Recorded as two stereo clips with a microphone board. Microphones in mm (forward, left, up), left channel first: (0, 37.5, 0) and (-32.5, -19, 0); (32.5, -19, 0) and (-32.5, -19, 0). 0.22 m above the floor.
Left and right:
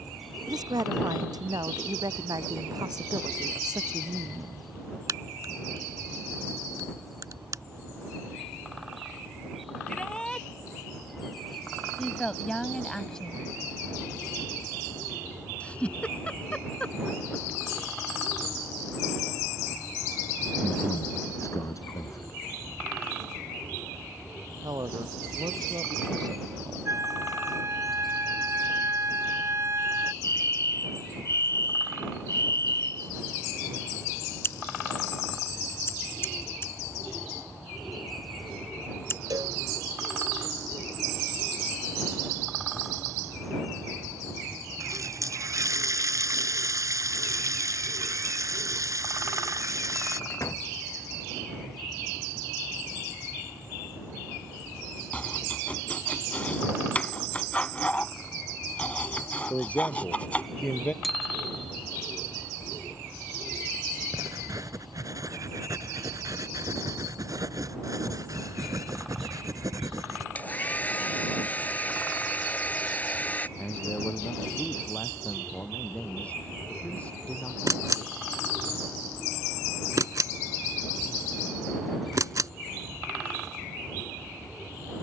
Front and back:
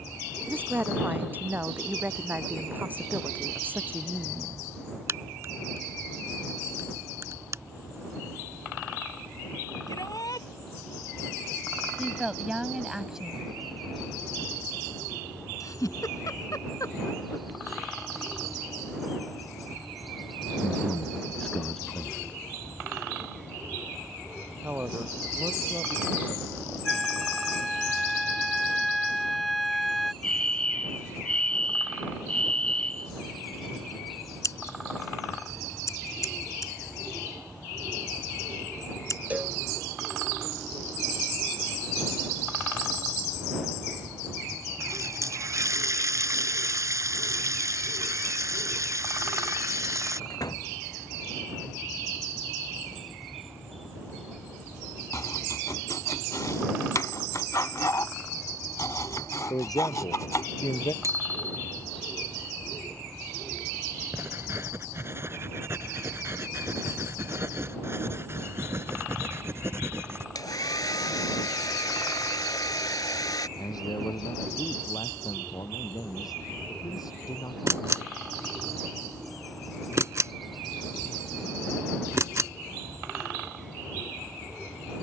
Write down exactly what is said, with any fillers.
It is gratifying to know that you recognize the impossibility of such a union. He felt young and active. Conformity is God's plan. However, let us not be too critical. For example, the invention. As there was enough food to last them for many days, the priest did not eat.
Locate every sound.
0.5 s a woman speaking: 120° right
5.1 s a crack: 140° right
9.9 s a shout: 15° right
12.0 s a woman speaking: 120° left
15.6 s a giggle: 10° right
20.6 s a man speaking: 80° left
24.6 s a man speaking: 120° right
26.9 s a flute: 85° right
30.2 s a fire alarm: 65° left
34.4 s scissors: 20° left
39.3 s a cowbell: 110° right
44.8 s a running tap: 145° right
50.3 s a door slam: 20° left
55.1 s chopping: straight ahead
59.5 s a man speaking: 5° right
61.0 s a bicycle bell: 150° left
64.1 s writing: 135° right
70.3 s a hair dryer: straight ahead
73.6 s a man speaking: 10° right
77.7 s a camera shutter: 140° right